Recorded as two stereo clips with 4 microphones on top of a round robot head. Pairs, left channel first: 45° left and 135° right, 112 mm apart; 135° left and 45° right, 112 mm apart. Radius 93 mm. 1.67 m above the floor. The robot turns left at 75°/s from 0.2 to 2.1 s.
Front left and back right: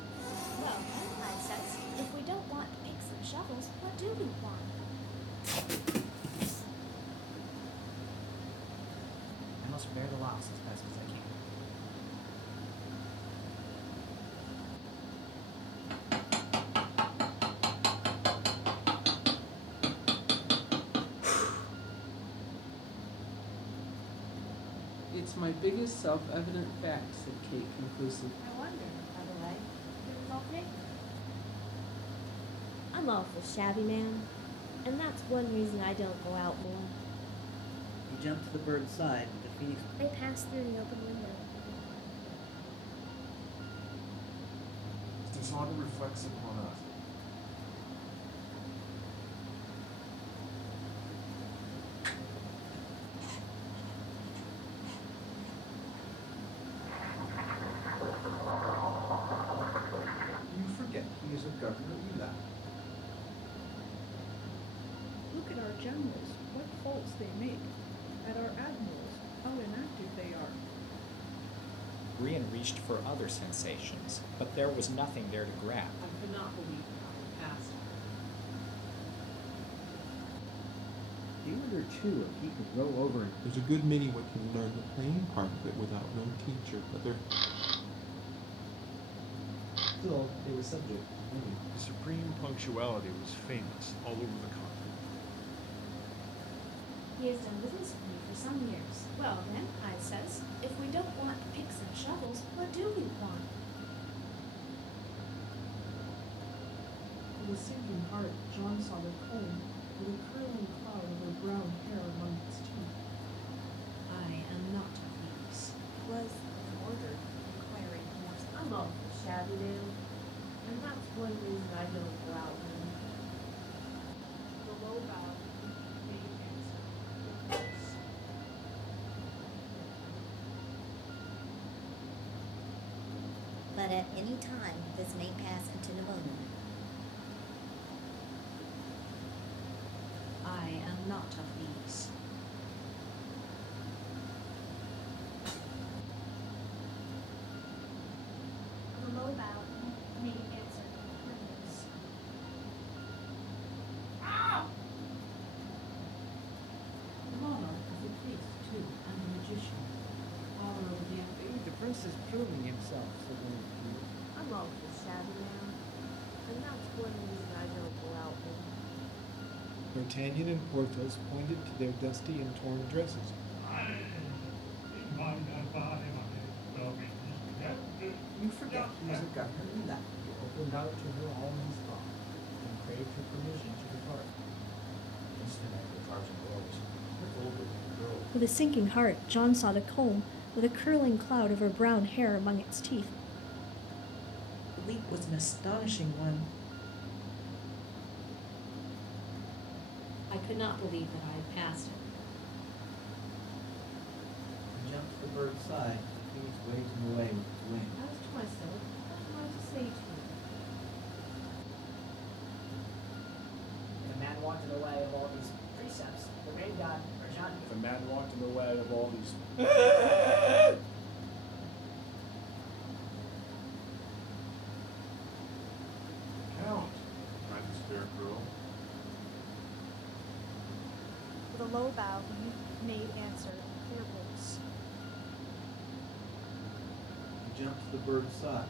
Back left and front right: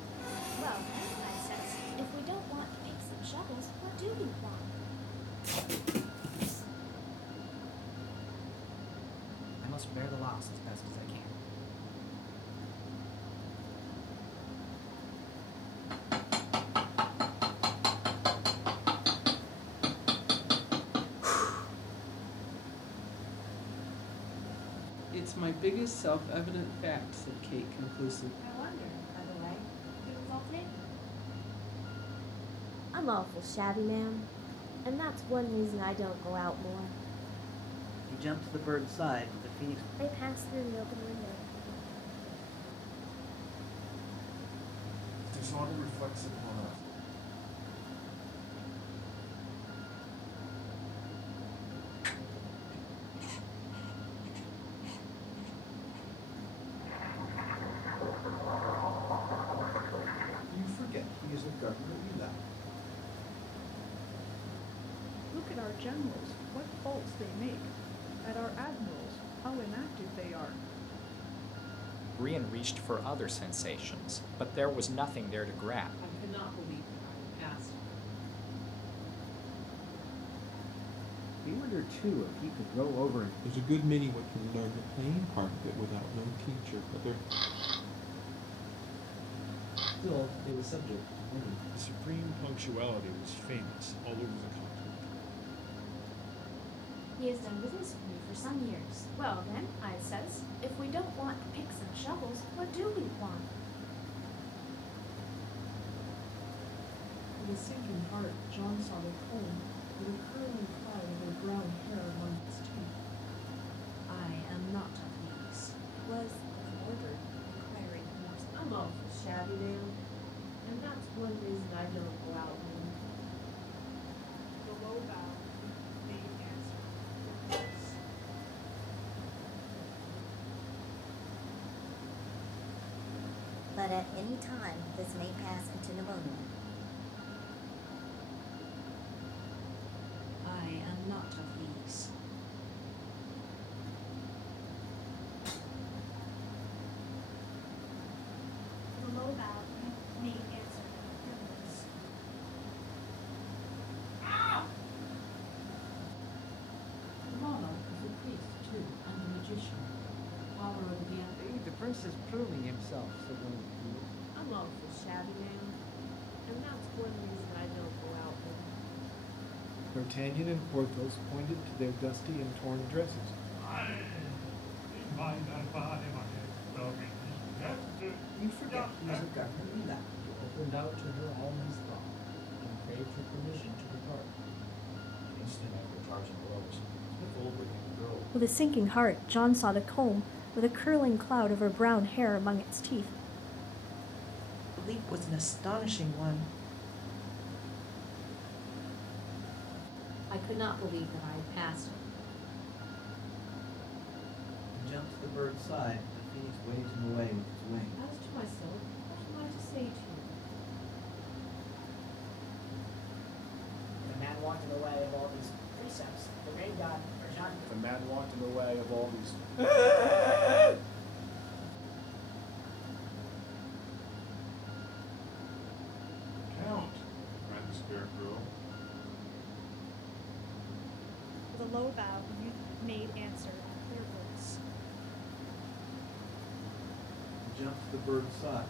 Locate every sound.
0.6 s a woman speaking: 25° left, 1.0 m; by 4.7 s 90° right, 1.0 m
5.4 s tape being pulled: 45° right, 0.8 m
9.6 s a man speaking: straight behind, 1.1 m
15.9 s hammering: 105° right, 1.8 m
21.2 s breathing: 70° left, 0.6 m
25.1 s a woman speaking: 100° left, 1.1 m
28.4 s a woman speaking: 150° left, 4 m
32.9 s a woman speaking: 15° left, 0.7 m
38.1 s a man speaking: 35° left, 0.9 m
40.0 s a woman speaking: 120° right, 0.6 m
45.2 s a man speaking: 70° right, 1.9 m
52.0 s a squeak: 170° left, 3.5 m
56.8 s boiling: 160° left, 4.5 m
60.5 s a man speaking: 145° left, 3 m
65.3 s a woman speaking: 50° left, 0.7 m
72.2 s a man speaking: 45° left, 0.6 m
76.0 s a woman speaking: 145° left, 3.5 m
81.5 s a man speaking: 80° left, 0.7 m
83.4 s a man speaking: 85° right, 0.6 m
87.3 s a camera shutter: 95° right, 0.7 m
90.0 s a man speaking: 165° left, 1.5 m
91.7 s a man speaking: 35° right, 0.6 m
97.2 s a woman speaking: 135° right, 1.5 m
99.1 s a woman speaking: 150° right, 1.9 m
107.4 s a woman speaking: 170° left, 2.5 m
114.1 s a woman speaking: 155° right, 1.4 m
115.9 s a woman speaking: 135° left, 1.7 m
118.5 s a woman speaking: 125° left, 3.5 m
124.6 s a woman speaking: 165° left, 5 m
127.5 s a bell: 25° right, 0.7 m
133.8 s a woman speaking: 120° right, 1.1 m
140.4 s a woman speaking: 40° right, 1.7 m
145.4 s a whoosh: 145° left, 3.5 m
149.0 s a woman speaking: 170° left, 2.5 m
154.2 s a shout: 155° left, 4 m
157.3 s a woman speaking: 175° right, 3.5 m
161.4 s a man speaking: 145° right, 0.7 m
164.3 s a woman speaking: 115° left, 1.0 m
169.9 s a man speaking: 150° right, 0.9 m
173.6 s singing: 50° left, 1.5 m
178.3 s a man speaking: 140° left, 3 m
180.2 s a man speaking: 120° left, 3 m
185.3 s a man speaking: 170° left, 4.5 m
188.3 s a woman speaking: 60° left, 0.5 m
194.8 s a woman speaking: 40° left, 0.9 m
200.3 s a woman speaking: 10° left, 1.2 m
204.7 s a man speaking: straight behind, 2.5 m
208.0 s a woman speaking: 145° left, 3 m
214.0 s a man speaking: straight behind, 3.5 m
217.6 s a man speaking: 5° left, 0.9 m
219.6 s a scream: 165° right, 0.7 m
226.5 s a man speaking: 160° left, 4 m
231.5 s a woman speaking: 75° right, 0.5 m
237.4 s a man speaking: 95° right, 2.5 m